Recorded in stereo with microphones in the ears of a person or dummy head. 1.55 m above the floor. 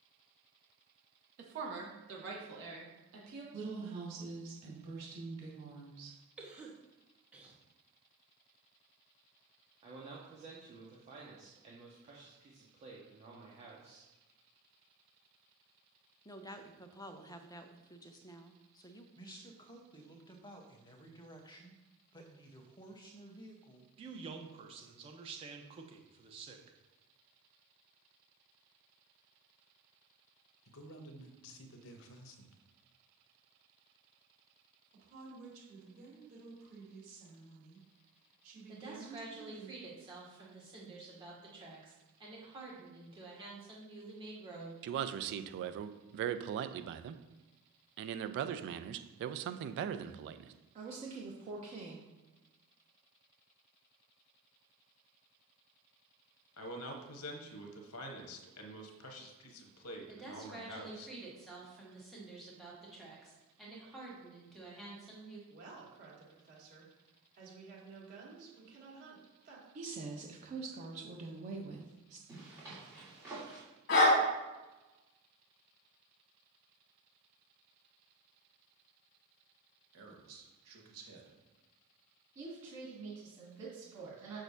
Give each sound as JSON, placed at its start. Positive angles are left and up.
{"t": 1.4, "sound": "a woman speaking", "side_deg": -55, "distance_m": 0.8}
{"t": 3.5, "sound": "a woman speaking", "side_deg": -40, "distance_m": 3.0}
{"t": 6.4, "sound": "a cough", "side_deg": -5, "distance_m": 1.1}
{"t": 9.8, "sound": "a man speaking", "side_deg": -35, "distance_m": 1.0}
{"t": 16.2, "sound": "a woman speaking", "side_deg": 20, "distance_m": 0.5}
{"t": 19.1, "sound": "a man speaking", "side_deg": 25, "distance_m": 0.9}
{"t": 24.0, "sound": "a man speaking", "side_deg": -30, "distance_m": 0.8}
{"t": 30.6, "sound": "a man speaking", "side_deg": 70, "distance_m": 0.8}
{"t": 34.9, "sound": "a woman speaking", "side_deg": -50, "distance_m": 2.5}
{"t": 38.7, "sound": "a woman speaking", "side_deg": -25, "distance_m": 2.0}
{"t": 44.8, "sound": "a man speaking", "side_deg": -60, "distance_m": 0.5}
{"t": 50.8, "sound": "a woman speaking", "side_deg": -40, "distance_m": 0.8}
{"t": 56.6, "sound": "a man speaking", "side_deg": 85, "distance_m": 1.0}
{"t": 60.1, "sound": "a woman speaking", "side_deg": 0, "distance_m": 2.0}
{"t": 65.5, "sound": "a woman speaking", "side_deg": -60, "distance_m": 2.5}
{"t": 69.8, "sound": "a woman speaking", "side_deg": -40, "distance_m": 0.7}
{"t": 72.3, "sound": "a zipper", "side_deg": -10, "distance_m": 2.5}
{"t": 73.9, "sound": "a dog barking", "side_deg": 45, "distance_m": 1.5}
{"t": 79.9, "sound": "a man speaking", "side_deg": -75, "distance_m": 1.6}
{"t": 82.3, "sound": "a woman speaking", "side_deg": -35, "distance_m": 2.5}